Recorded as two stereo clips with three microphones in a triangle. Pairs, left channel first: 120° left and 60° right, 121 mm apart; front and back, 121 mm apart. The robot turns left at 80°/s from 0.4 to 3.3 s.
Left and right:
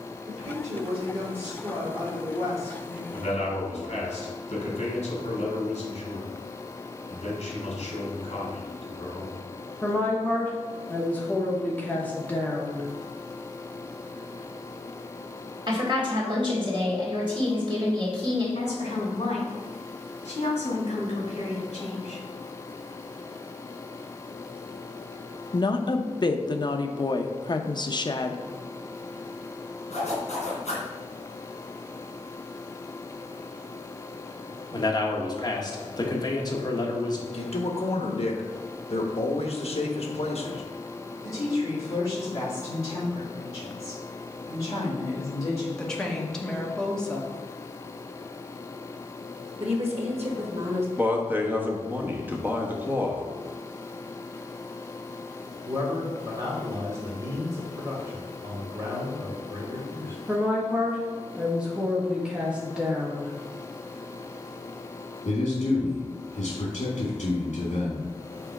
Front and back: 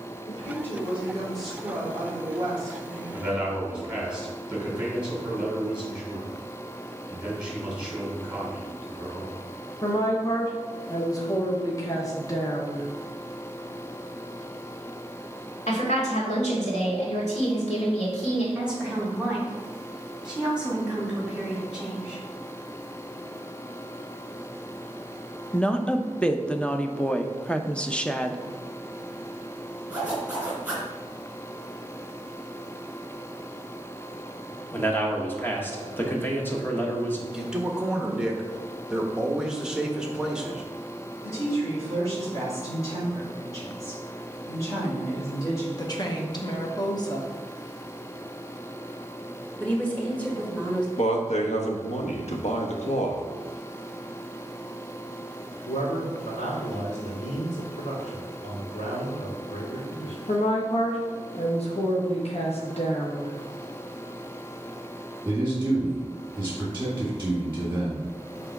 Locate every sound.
0.3 s a woman speaking: 55° right, 2.5 m; by 3.0 s 95° left, 2.5 m
3.1 s a man speaking: 115° left, 3 m; by 9.4 s 100° left, 3 m
9.8 s a woman speaking: 50° left, 1.1 m
15.7 s a woman speaking: 15° right, 2.5 m
18.6 s a woman speaking: 100° left, 2.5 m
25.5 s a woman speaking: 80° left, 0.5 m
29.9 s a zipper: 105° left, 3 m
34.7 s a man speaking: 70° left, 1.1 m
37.3 s a man speaking: 95° left, 1.1 m
41.2 s a woman speaking: 65° left, 3 m
45.8 s a woman speaking: 40° left, 1.0 m
49.6 s a woman speaking: 75° right, 1.4 m
51.0 s a man speaking: 15° left, 1.0 m
55.6 s a man speaking: straight ahead, 2.5 m
60.3 s a woman speaking: 20° left, 0.9 m
65.2 s a man speaking: 105° left, 2 m